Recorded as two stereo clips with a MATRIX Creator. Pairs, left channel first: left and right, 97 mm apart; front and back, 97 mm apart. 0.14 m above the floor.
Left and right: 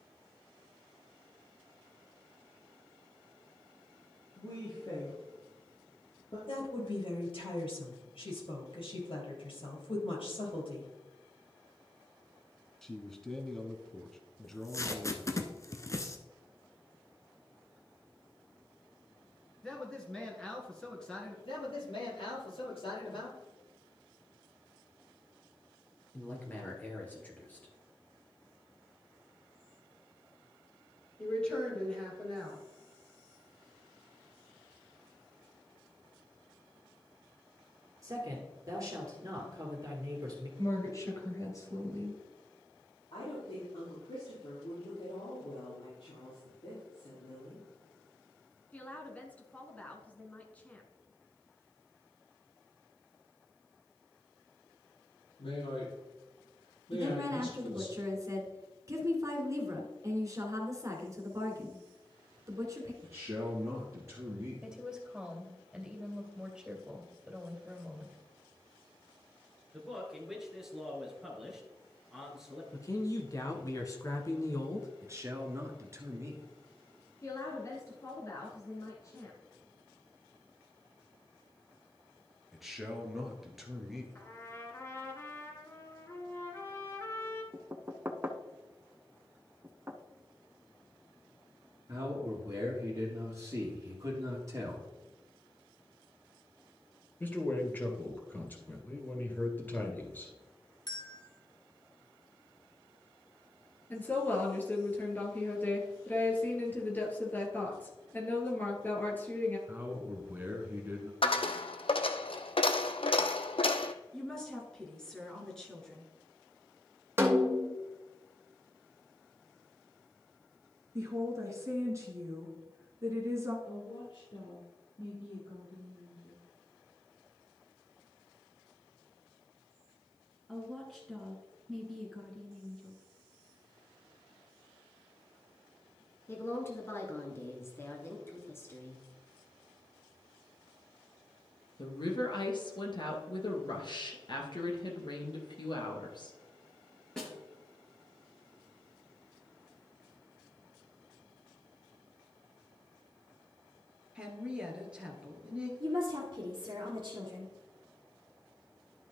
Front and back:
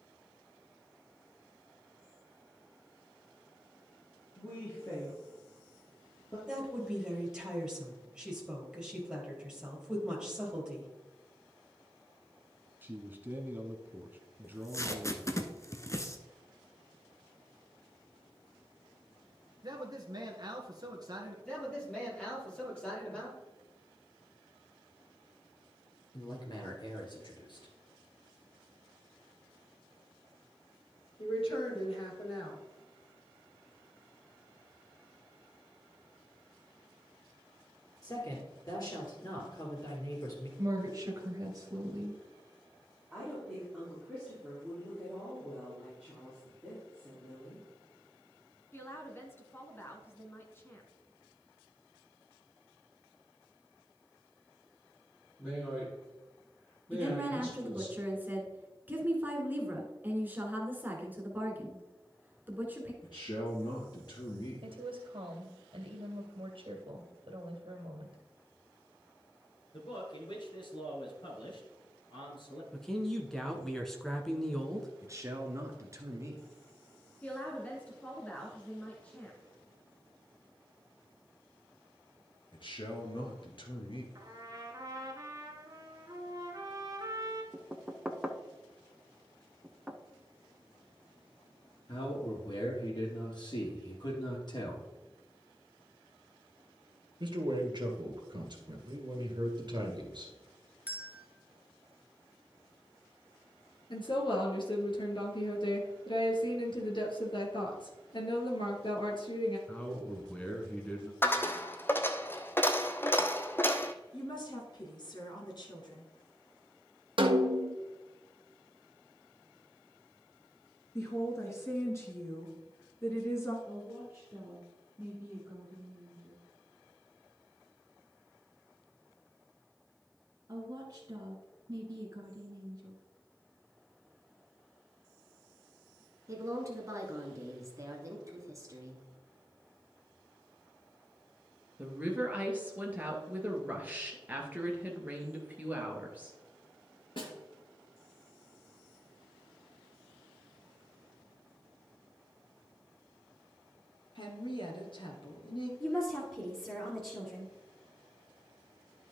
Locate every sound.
4.4 s a woman speaking: 55° left, 3 m
6.5 s a woman speaking: 95° left, 3.5 m
12.8 s a man speaking: 165° left, 1.1 m
14.4 s tape being pulled: 45° left, 0.8 m
19.6 s a man speaking: 170° left, 1.5 m
21.4 s a man speaking: 80° left, 4.5 m
26.1 s a man speaking: 20° left, 3 m
31.2 s a woman speaking: 10° left, 3.5 m
38.0 s a woman speaking: 45° right, 3 m
40.6 s a woman speaking: 135° left, 2.5 m
43.1 s a woman speaking: 80° left, 4 m
48.7 s a woman speaking: 35° left, 1.5 m
55.4 s a man speaking: 75° left, 4.5 m
56.9 s a woman speaking: 120° right, 2.0 m
63.0 s a man speaking: 35° right, 2.5 m
64.6 s a woman speaking: 175° right, 2.5 m
69.7 s a man speaking: 5° right, 2.5 m
72.7 s a man speaking: 85° left, 1.4 m
75.0 s a man speaking: 140° right, 1.6 m
77.2 s a woman speaking: 65° left, 1.6 m
82.5 s a man speaking: straight ahead, 2 m
84.2 s a trumpet: 145° left, 1.4 m
87.5 s knocking: 110° right, 0.7 m
91.9 s a man speaking: 35° right, 3 m
97.2 s a man speaking: 155° left, 2.5 m
100.9 s a bell: 110° left, 1.9 m
103.9 s a woman speaking: 20° left, 2 m
109.7 s a man speaking: 60° right, 1.5 m
111.2 s a dropped coin: 65° left, 0.6 m
114.1 s a woman speaking: 10° left, 2 m
117.2 s a snare drum: 155° right, 1.2 m
121.0 s a woman speaking: 45° right, 2 m
123.7 s a woman speaking: 100° left, 3 m
130.5 s a woman speaking: straight behind, 1.9 m
136.3 s a woman speaking: 140° left, 2 m
141.8 s a woman speaking: 110° left, 2 m
147.2 s a snare drum: 10° left, 3 m
154.2 s a woman speaking: 15° right, 2 m
155.8 s a woman speaking: 70° right, 2 m